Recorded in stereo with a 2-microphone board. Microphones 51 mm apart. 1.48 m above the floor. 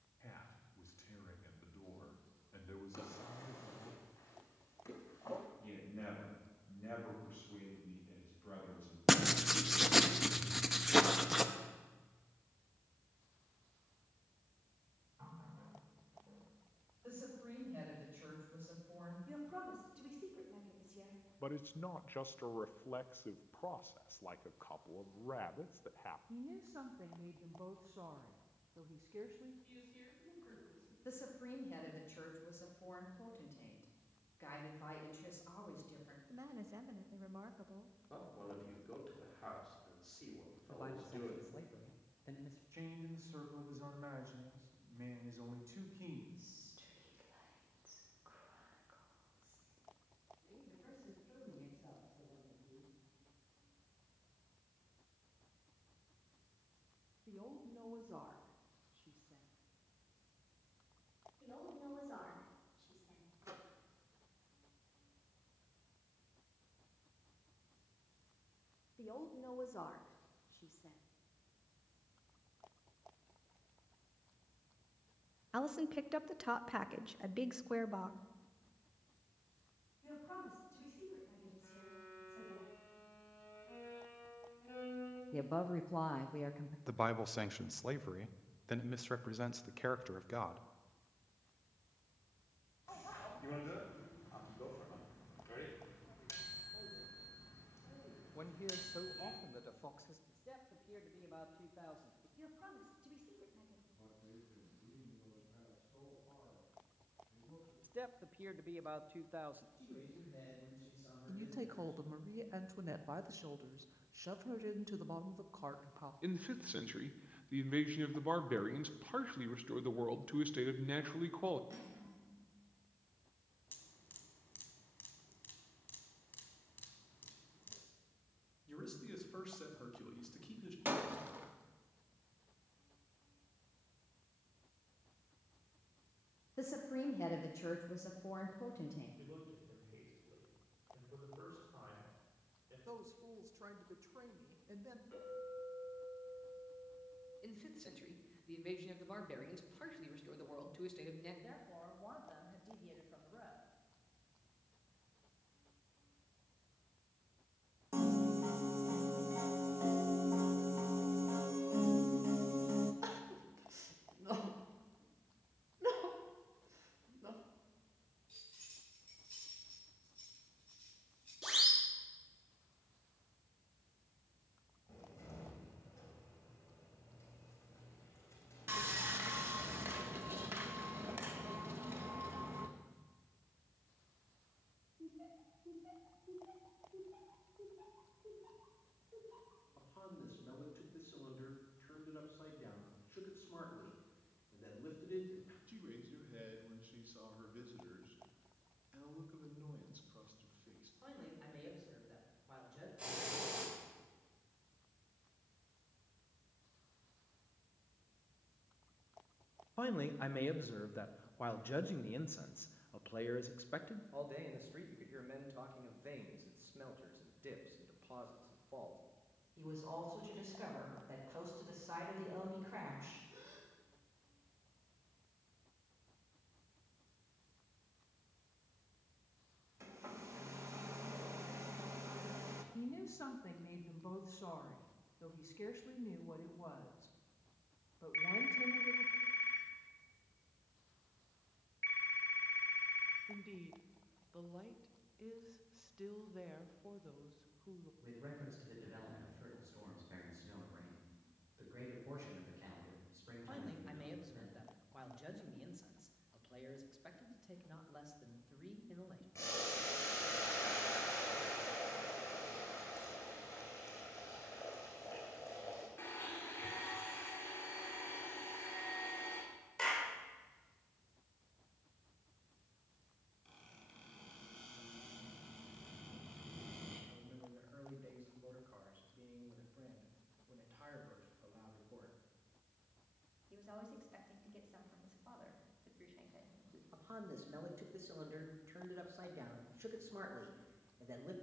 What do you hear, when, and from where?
0.2 s a man speaking: 75° left (ahead or behind), 2.5 m
2.9 s a drawer: 75° left (ahead or behind), 3.5 m
5.6 s a man speaking: 40° left (ahead or behind), 9 m
9.1 s writing: 5° right (ahead or behind), 0.8 m
15.2 s a running tap: 55° right (ahead or behind), 4 m
17.0 s a woman speaking: 45° right (ahead or behind), 6 m
19.3 s a woman speaking: 25° right (ahead or behind), 5 m
21.4 s a man speaking: 45° left (ahead or behind), 0.5 m
26.3 s a woman speaking: 60° right (ahead or behind), 0.8 m
29.6 s a woman speaking: 20° left (ahead or behind), 6 m
31.1 s a woman speaking: 55° left (ahead or behind), 2.5 m
36.3 s a woman speaking: 75° right (ahead or behind), 1.0 m
38.1 s a man speaking: 10° left (ahead or behind), 4.5 m
40.7 s a man speaking: 80° left, 1.0 m
42.7 s a man speaking: 75° right (ahead or behind), 2.5 m
46.4 s whispering: 45° right (ahead or behind), 1.4 m
50.4 s a man speaking: 60° left (ahead or behind), 9 m
57.3 s a woman speaking: 30° right (ahead or behind), 1.1 m
61.4 s a woman speaking: centre (ahead or behind), 7.5 m
63.4 s a microwave: 75° right (ahead or behind), 1.2 m
69.0 s a woman speaking: 60° left (ahead or behind), 1.2 m
75.5 s a woman speaking: 10° right (ahead or behind), 0.7 m
80.0 s a woman speaking: 60° left (ahead or behind), 8.5 m
81.6 s a violin: 45° left (ahead or behind), 3.5 m
85.3 s a woman speaking: 20° left (ahead or behind), 0.7 m
86.9 s a man speaking: centre (ahead or behind), 0.6 m
92.9 s a bicycle bell: 75° left (ahead or behind), 3 m
98.3 s a man speaking: 55° left (ahead or behind), 0.9 m
100.3 s a man speaking: 15° left (ahead or behind), 1.2 m
102.4 s a woman speaking: 25° right (ahead or behind), 3 m
104.0 s a man speaking: 60° left (ahead or behind), 8.5 m
107.8 s a man speaking: 35° right (ahead or behind), 0.5 m
109.8 s a man speaking: 70° left (ahead or behind), 3.5 m
111.3 s a woman speaking: 85° right, 0.7 m
116.2 s a man speaking: 30° right (ahead or behind), 0.8 m
121.7 s cutlery clinking: 80° right, 3.5 m
123.7 s dripping: 40° left (ahead or behind), 1.7 m
128.7 s a man speaking: 10° left (ahead or behind), 2.5 m
130.8 s breaking glass: 40° right (ahead or behind), 1.1 m
136.6 s a woman speaking: 70° left (ahead or behind), 1.1 m
139.2 s a man speaking: 85° right, 6.5 m
142.9 s a woman speaking: 85° right, 1.3 m
145.1 s a clink: 35° left (ahead or behind), 9 m
147.4 s a man speaking: 10° left (ahead or behind), 1.8 m
151.4 s a woman speaking: 5° left (ahead or behind), 1.6 m
157.9 s a piano: 55° right (ahead or behind), 1.0 m
163.0 s crying: 70° right (ahead or behind), 1.4 m
168.3 s keys jangling: 25° left (ahead or behind), 8.5 m
171.4 s a siren: 10° right (ahead or behind), 3 m
174.9 s a cupboard door: 70° left (ahead or behind), 4 m
178.7 s sawing: 50° right (ahead or behind), 1.2 m
185.0 s laughter: 30° right (ahead or behind), 3.5 m
189.8 s a man speaking: 50° left (ahead or behind), 3.5 m
195.7 s a man speaking: 35° right (ahead or behind), 2 m
201.0 s a man speaking: 15° right (ahead or behind), 5.5 m
203.0 s a hiss: 20° right (ahead or behind), 6 m
209.8 s a man speaking: 45° left (ahead or behind), 0.8 m
214.1 s a man speaking: 45° right (ahead or behind), 1.9 m
219.6 s a woman speaking: 60° right (ahead or behind), 4.5 m
223.3 s a gasp: 70° right (ahead or behind), 4 m
229.8 s a hair dryer: 65° right (ahead or behind), 1.1 m
232.7 s a woman speaking: 65° left (ahead or behind), 1.6 m
238.1 s a phone ringing: 60° left (ahead or behind), 2.5 m
243.3 s a woman speaking: 10° right (ahead or behind), 1.1 m
248.0 s a man speaking: 80° right, 6 m
253.5 s a man speaking: 10° right (ahead or behind), 1.8 m
259.4 s boiling: 75° left (ahead or behind), 5.5 m
266.0 s a blender: 50° left (ahead or behind), 2.5 m
269.8 s a clap: 15° left (ahead or behind), 3.5 m
273.4 s a squeak: 15° left (ahead or behind), 4 m
277.1 s a man speaking: 40° right (ahead or behind), 3 m
283.5 s a woman speaking: 20° right (ahead or behind), 2.5 m
286.9 s a man speaking: 60° right (ahead or behind), 2.5 m